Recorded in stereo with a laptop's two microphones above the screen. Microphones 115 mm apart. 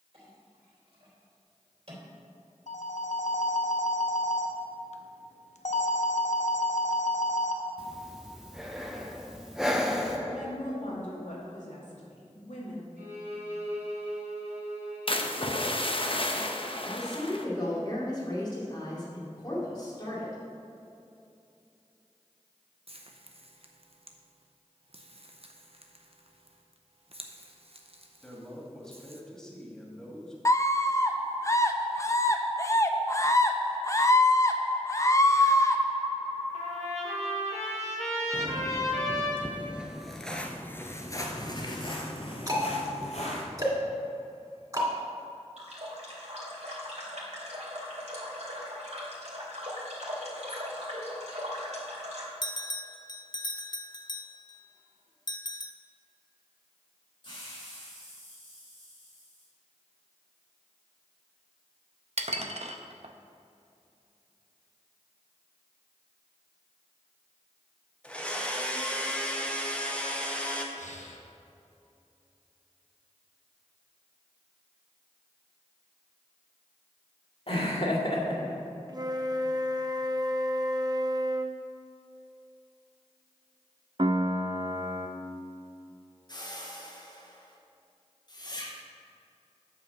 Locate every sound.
0.1 s a clink: 55° right (ahead or behind), 3 m
2.7 s a phone ringing: 70° left (ahead or behind), 0.7 m
7.8 s breathing: 5° right (ahead or behind), 1.0 m
10.3 s a woman speaking: 75° left (ahead or behind), 2.5 m
13.0 s a violin: 75° right (ahead or behind), 3 m
15.1 s a splash: 50° left (ahead or behind), 0.5 m
16.9 s a woman speaking: 35° left (ahead or behind), 2.5 m
22.9 s frying: 55° right (ahead or behind), 0.7 m
28.2 s a man speaking: 5° left (ahead or behind), 2 m
30.4 s a scream: 25° left (ahead or behind), 0.6 m
36.5 s a trumpet: 65° right (ahead or behind), 1.9 m
38.3 s footsteps: 35° right (ahead or behind), 1.6 m; by 43.5 s 60° left (ahead or behind), 2 m
42.5 s ticking: 30° right (ahead or behind), 2.5 m
45.6 s a running tap: 65° right (ahead or behind), 2.5 m
52.4 s a bell: 35° left (ahead or behind), 0.6 m
57.2 s a hiss: 45° left (ahead or behind), 3.5 m
62.2 s dishes clattering: 60° right (ahead or behind), 0.6 m
68.0 s a blender: 10° left (ahead or behind), 0.7 m
70.8 s breathing: 75° left (ahead or behind), 1.0 m
77.5 s laughter: 50° left (ahead or behind), 2 m
78.9 s a flute: 35° right (ahead or behind), 0.6 m
84.0 s a piano: 50° right (ahead or behind), 0.8 m
86.3 s a whoosh: 35° left (ahead or behind), 0.8 m